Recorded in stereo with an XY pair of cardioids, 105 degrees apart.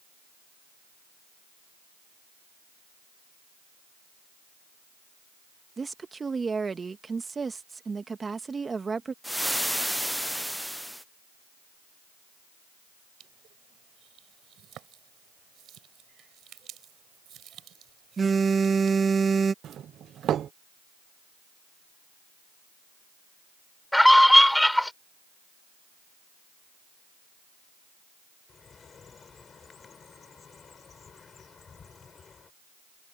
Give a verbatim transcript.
This peculiarity consists in the capacity of repre-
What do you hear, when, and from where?
5.8 s a woman speaking: 30° right
9.2 s frying: straight ahead
13.2 s crushing: 70° right
18.2 s a phone buzzing: 35° right
19.6 s a doorbell: 60° right
23.9 s a scream: 5° left
28.5 s a bird: 40° left